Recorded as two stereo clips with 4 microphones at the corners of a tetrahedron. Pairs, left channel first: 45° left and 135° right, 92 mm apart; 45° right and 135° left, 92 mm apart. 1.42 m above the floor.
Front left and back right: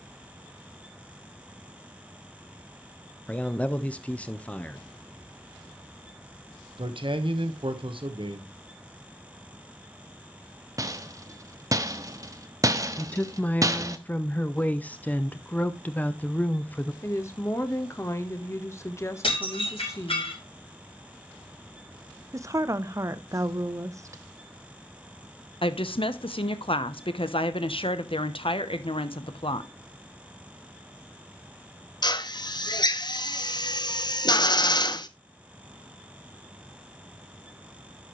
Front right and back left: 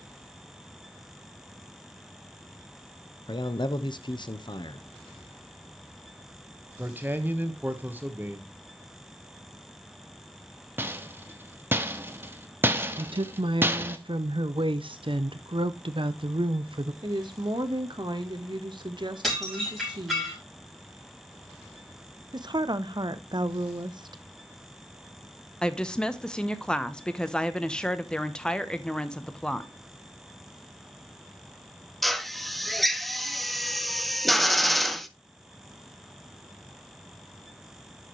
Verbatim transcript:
Prion leveled his piece and fired. D'Artagnan and Porthos obeyed. I took my arm from her waist and groped about the room for the... It is more than kind of you to suggest coming to see you. It's heart on heart, thou rulest. I have dismissed the senior class because I have been assured of their entire ignorance of the plot.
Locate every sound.
3.3 s a man speaking: 30° right, 0.7 m
6.8 s a man speaking: 155° right, 1.3 m
10.8 s a rattle: 170° right, 0.9 m
13.0 s a woman speaking: 120° left, 0.6 m
17.0 s a woman speaking: 105° left, 1.3 m
19.2 s dishes clattering: 45° left, 6 m
22.3 s a woman speaking: 170° left, 0.8 m
25.6 s a woman speaking: 35° left, 0.9 m
32.0 s a drill: 45° left, 0.7 m